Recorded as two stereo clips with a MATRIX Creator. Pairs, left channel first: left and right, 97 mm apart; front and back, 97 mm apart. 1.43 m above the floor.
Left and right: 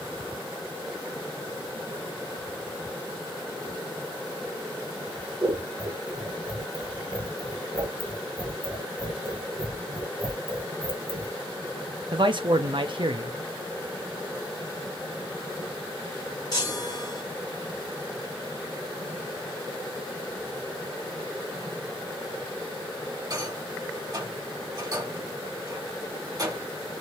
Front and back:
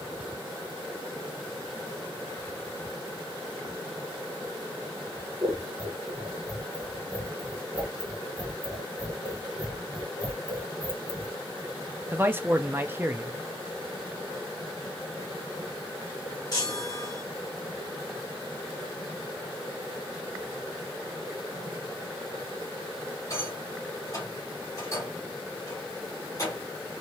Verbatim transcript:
The Vice Warden might hear you.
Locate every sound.
5.2 s scissors: 140° right, 1.2 m
12.1 s a man speaking: 115° right, 0.7 m
16.5 s a chime: 45° left, 1.8 m
23.3 s a rattle: 50° right, 2.0 m